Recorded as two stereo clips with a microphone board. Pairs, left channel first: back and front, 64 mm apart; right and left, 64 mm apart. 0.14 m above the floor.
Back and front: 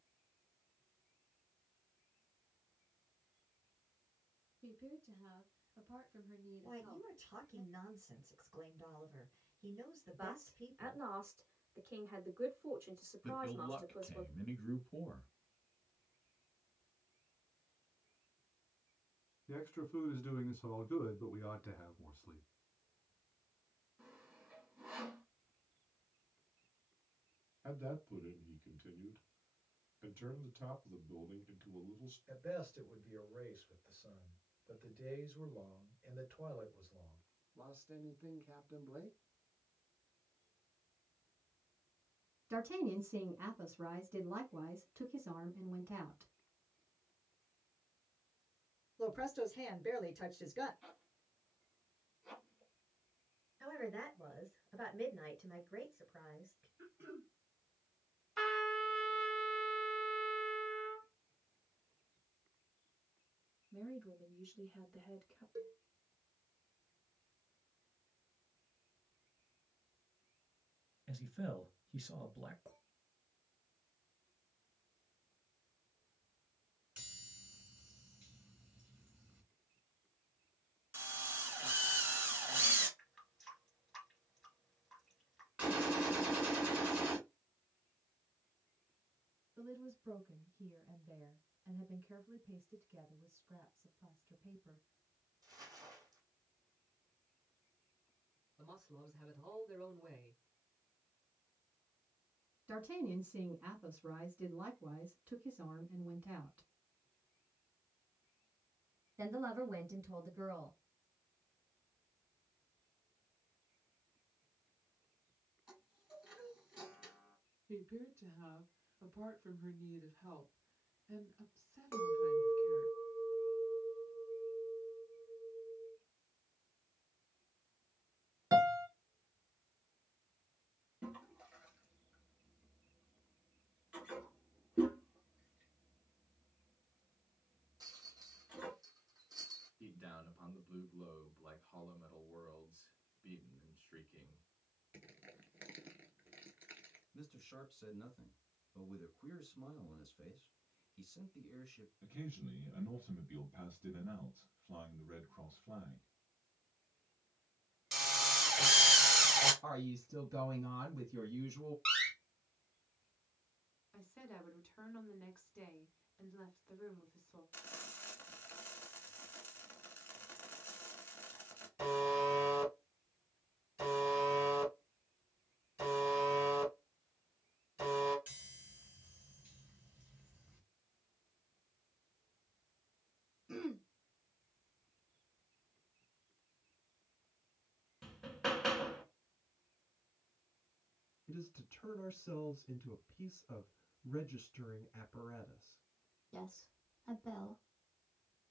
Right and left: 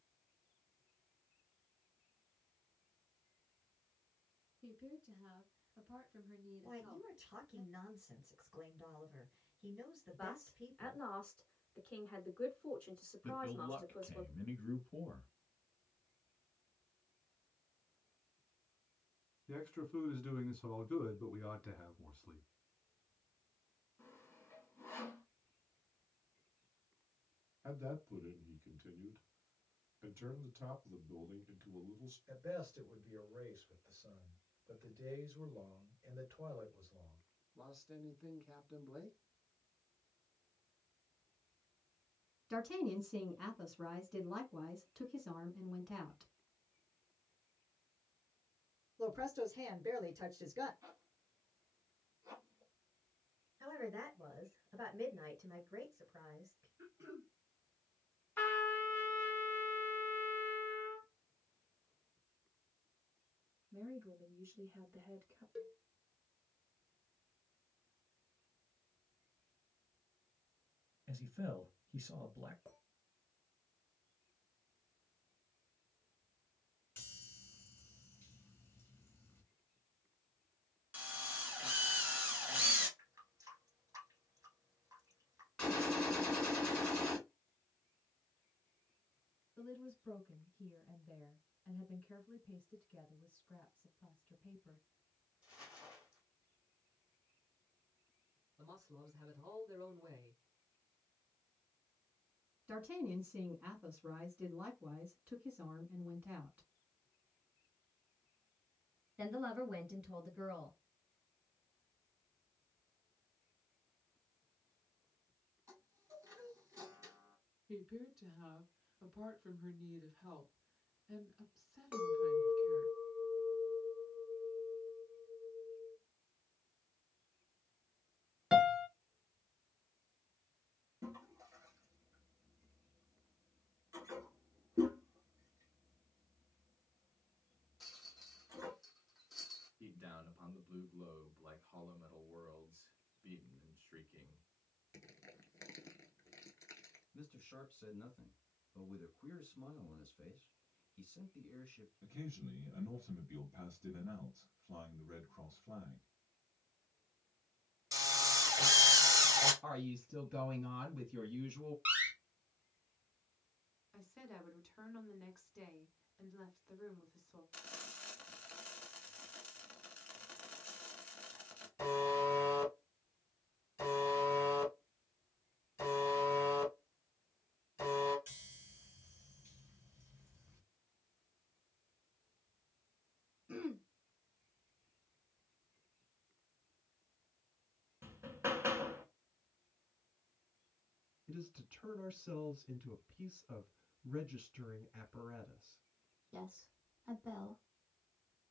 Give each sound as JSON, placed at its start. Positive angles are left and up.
{"t": 4.6, "sound": "a woman speaking", "azimuth_deg": 25, "distance_m": 2.0}
{"t": 6.6, "sound": "a woman speaking", "azimuth_deg": 20, "distance_m": 2.5}
{"t": 10.2, "sound": "a man speaking", "azimuth_deg": -30, "distance_m": 1.5}
{"t": 13.2, "sound": "a man speaking", "azimuth_deg": -105, "distance_m": 1.1}
{"t": 19.5, "sound": "a man speaking", "azimuth_deg": -150, "distance_m": 1.2}
{"t": 24.0, "sound": "sawing", "azimuth_deg": -60, "distance_m": 1.6}
{"t": 27.6, "sound": "a man speaking", "azimuth_deg": 50, "distance_m": 2.0}
{"t": 32.3, "sound": "a man speaking", "azimuth_deg": 55, "distance_m": 2.0}
{"t": 37.5, "sound": "a man speaking", "azimuth_deg": 5, "distance_m": 1.3}
{"t": 42.5, "sound": "a woman speaking", "azimuth_deg": 0, "distance_m": 1.2}
{"t": 49.0, "sound": "a woman speaking", "azimuth_deg": 85, "distance_m": 2.0}
{"t": 50.8, "sound": "a zipper", "azimuth_deg": 90, "distance_m": 1.7}
{"t": 53.6, "sound": "a woman speaking", "azimuth_deg": 75, "distance_m": 2.0}
{"t": 56.8, "sound": "throat clearing", "azimuth_deg": 50, "distance_m": 1.6}
{"t": 58.4, "sound": "a trumpet", "azimuth_deg": -100, "distance_m": 1.1}
{"t": 63.7, "sound": "a woman speaking", "azimuth_deg": 90, "distance_m": 1.8}
{"t": 65.5, "sound": "a cowbell", "azimuth_deg": 15, "distance_m": 0.7}
{"t": 71.1, "sound": "a man speaking", "azimuth_deg": 80, "distance_m": 2.5}
{"t": 72.7, "sound": "a clink", "azimuth_deg": -25, "distance_m": 1.5}
{"t": 77.0, "sound": "a chime", "azimuth_deg": -60, "distance_m": 1.3}
{"t": 80.9, "sound": "a drill", "azimuth_deg": 35, "distance_m": 1.1}
{"t": 83.0, "sound": "a running tap", "azimuth_deg": 90, "distance_m": 1.6}
{"t": 85.6, "sound": "a gunshot", "azimuth_deg": -35, "distance_m": 1.8}
{"t": 89.6, "sound": "a woman speaking", "azimuth_deg": -30, "distance_m": 1.8}
{"t": 95.4, "sound": "crumpling", "azimuth_deg": 20, "distance_m": 1.8}
{"t": 98.6, "sound": "a man speaking", "azimuth_deg": 80, "distance_m": 1.9}
{"t": 102.7, "sound": "a woman speaking", "azimuth_deg": 45, "distance_m": 1.9}
{"t": 109.2, "sound": "a woman speaking", "azimuth_deg": 25, "distance_m": 2.5}
{"t": 115.7, "sound": "a chime", "azimuth_deg": 75, "distance_m": 2.0}
{"t": 117.7, "sound": "a woman speaking", "azimuth_deg": 10, "distance_m": 1.9}
{"t": 121.9, "sound": "a clink", "azimuth_deg": 150, "distance_m": 1.1}
{"t": 128.5, "sound": "a piano", "azimuth_deg": 10, "distance_m": 0.6}
{"t": 131.0, "sound": "a toilet flushing", "azimuth_deg": 70, "distance_m": 1.3}
{"t": 137.8, "sound": "a rattle", "azimuth_deg": 0, "distance_m": 1.1}
{"t": 139.8, "sound": "a man speaking", "azimuth_deg": 55, "distance_m": 1.6}
{"t": 144.9, "sound": "crushing", "azimuth_deg": -55, "distance_m": 0.6}
{"t": 147.1, "sound": "a man speaking", "azimuth_deg": -95, "distance_m": 1.2}
{"t": 152.0, "sound": "a man speaking", "azimuth_deg": 55, "distance_m": 2.0}
{"t": 157.9, "sound": "a drill", "azimuth_deg": 80, "distance_m": 1.9}
{"t": 159.6, "sound": "a woman speaking", "azimuth_deg": 20, "distance_m": 2.5}
{"t": 161.8, "sound": "a door slam", "azimuth_deg": 115, "distance_m": 0.8}
{"t": 163.9, "sound": "a woman speaking", "azimuth_deg": -165, "distance_m": 1.1}
{"t": 167.5, "sound": "frying", "azimuth_deg": -145, "distance_m": 0.9}
{"t": 171.8, "sound": "a buzzer", "azimuth_deg": -45, "distance_m": 1.4}
{"t": 178.3, "sound": "a chime", "azimuth_deg": 55, "distance_m": 2.0}
{"t": 183.5, "sound": "throat clearing", "azimuth_deg": 70, "distance_m": 0.5}
{"t": 188.0, "sound": "hammering", "azimuth_deg": 100, "distance_m": 0.7}
{"t": 191.3, "sound": "a man speaking", "azimuth_deg": 150, "distance_m": 1.2}
{"t": 196.3, "sound": "a woman speaking", "azimuth_deg": 125, "distance_m": 1.2}